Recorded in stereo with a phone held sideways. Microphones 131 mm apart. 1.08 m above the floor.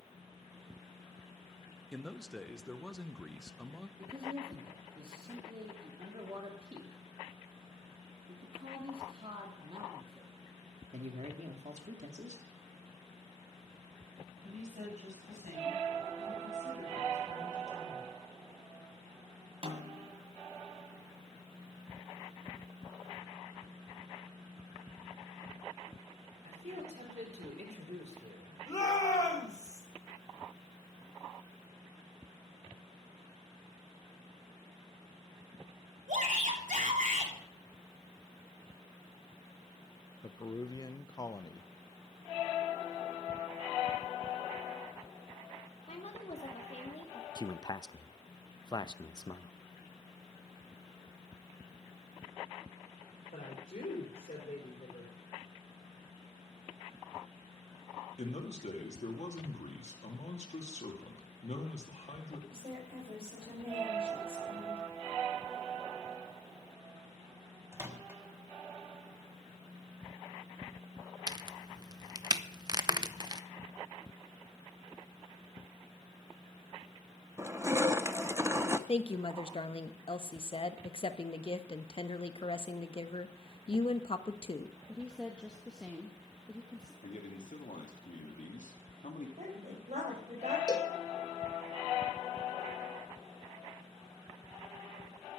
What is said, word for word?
In those days, there was in Greece a monk. Because Newfoundland was simply an underwater peak. We could call these cod mountain folk. And you married me on false pretenses. But he said just the same, I considered it. I feel tempted to introduce you. Lance! The Peruvian colony. My mother was of a family. She went past me, flashed me, and smiled. But I do, said Lady River. In those days, there was in Greece a monstrous serpent known as the Hydra. Is there ever such a man as this? Thank you, Mother's darling, Elsie said, accepting the gift and tenderly caressing the giver. You and Papa, too. But he said just the same. But he and yet in civilized communities, how many... Love it, the doctor.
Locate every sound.
1.9 s a man speaking: 5° left (ahead or behind), 0.9 m
4.0 s a man speaking: 45° right (ahead or behind), 2 m
10.9 s a man speaking: 65° right (ahead or behind), 2 m
14.4 s a woman speaking: 70° right (ahead or behind), 6 m
19.6 s a snare drum: 50° right (ahead or behind), 1.4 m
26.4 s a man speaking: 65° right (ahead or behind), 4.5 m
28.7 s a shout: 30° left (ahead or behind), 4 m
36.1 s a shout: 75° right (ahead or behind), 2.5 m
40.2 s a man speaking: 30° left (ahead or behind), 0.6 m
45.9 s a woman speaking: 55° left (ahead or behind), 2 m
47.4 s a man speaking: 30° left (ahead or behind), 0.6 m
53.3 s a woman speaking: 80° left, 3.5 m
58.2 s a man speaking: 60° left (ahead or behind), 2.5 m
62.5 s a woman speaking: 45° right (ahead or behind), 6 m
67.7 s a microwave: 20° right (ahead or behind), 1.3 m
71.3 s a crack: 30° right (ahead or behind), 0.6 m
77.4 s crushing: 20° right (ahead or behind), 0.7 m
78.9 s a woman speaking: 45° left (ahead or behind), 1.0 m
84.9 s a woman speaking: 5° right (ahead or behind), 1.4 m
87.0 s a man speaking: 75° left (ahead or behind), 2.5 m
89.4 s a woman speaking: 70° right (ahead or behind), 4.5 m
90.7 s a cowbell: 30° left (ahead or behind), 1.2 m